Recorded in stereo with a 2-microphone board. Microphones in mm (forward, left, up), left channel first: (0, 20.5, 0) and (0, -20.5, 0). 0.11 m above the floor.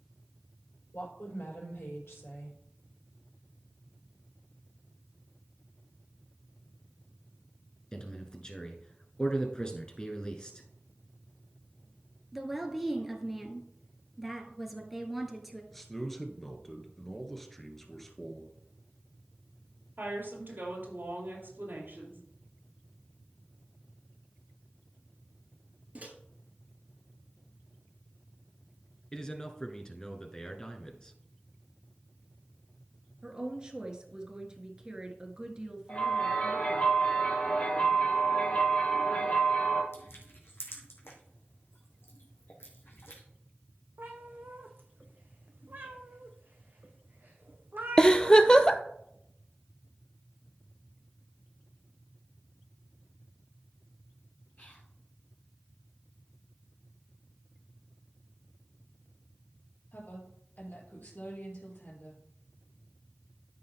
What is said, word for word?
What would Madame Page say? Gentlemen of the jury, order the prisoner to be released. The well-being of man, that was what they wanted to it. Snows had melted, and all the streams were swollen. Tiresome to go into long explanations. It is enough for me to know that they are diamonds. Her own choice was going to be carried a good deal further. Papa, and that cook slowly until tender.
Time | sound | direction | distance
0.9 | a woman speaking | 70° left (ahead or behind) | 5 m
7.9 | a man speaking | 20° left (ahead or behind) | 1.1 m
12.3 | a woman speaking | centre (ahead or behind) | 1.4 m
15.7 | a man speaking | 5° left (ahead or behind) | 1.4 m
20.0 | a woman speaking | 55° right (ahead or behind) | 3 m
25.9 | a microwave | 35° right (ahead or behind) | 1.4 m
29.1 | a man speaking | 20° left (ahead or behind) | 1.1 m
33.2 | a woman speaking | 25° right (ahead or behind) | 1.6 m
35.9 | a bell | 35° left (ahead or behind) | 2.5 m
39.9 | crushing | 75° left (ahead or behind) | 2.5 m
44.0 | a cat meowing | 55° right (ahead or behind) | 1.5 m
48.0 | a giggle | 20° left (ahead or behind) | 0.6 m
54.6 | whispering | 40° left (ahead or behind) | 1.6 m
59.9 | a woman speaking | 50° left (ahead or behind) | 4 m